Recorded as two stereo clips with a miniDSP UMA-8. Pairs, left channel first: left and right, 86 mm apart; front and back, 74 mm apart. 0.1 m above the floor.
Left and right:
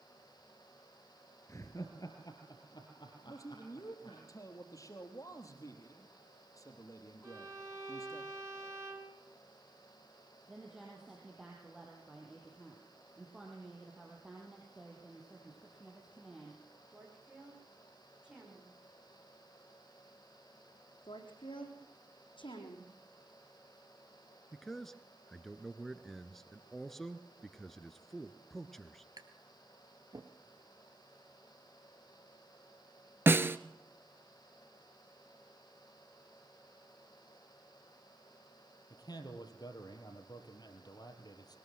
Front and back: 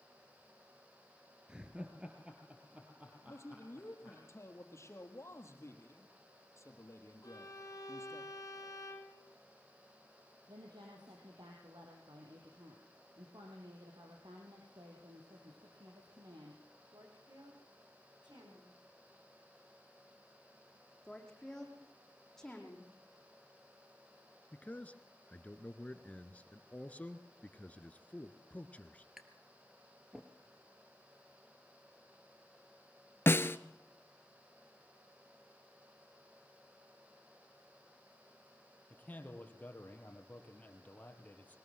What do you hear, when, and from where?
1.5 s laughter: 105° left, 2 m; by 4.2 s 110° left, 5 m
3.2 s a man speaking: 45° left, 2.5 m
7.2 s a violin: 35° right, 2.5 m
10.5 s a woman speaking: 175° right, 3.5 m
16.9 s a woman speaking: 170° right, 8.5 m
21.0 s a woman speaking: 85° left, 4.5 m
24.5 s a man speaking: 10° left, 1.1 m
29.2 s tapping: 100° right, 1.8 m
33.3 s a snare drum: 40° right, 0.7 m
38.9 s a man speaking: 65° left, 2.5 m